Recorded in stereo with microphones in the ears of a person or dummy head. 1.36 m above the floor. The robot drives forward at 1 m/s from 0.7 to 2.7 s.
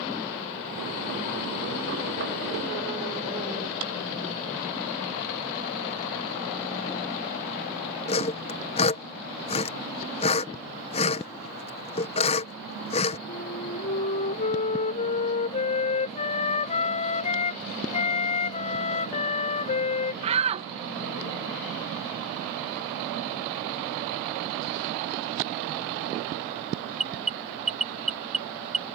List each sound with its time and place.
8.1 s sawing: 30° left (ahead or behind)
13.3 s a flute: 40° left (ahead or behind)
20.2 s a shout: 35° right (ahead or behind)
27.0 s an alarm: centre (ahead or behind)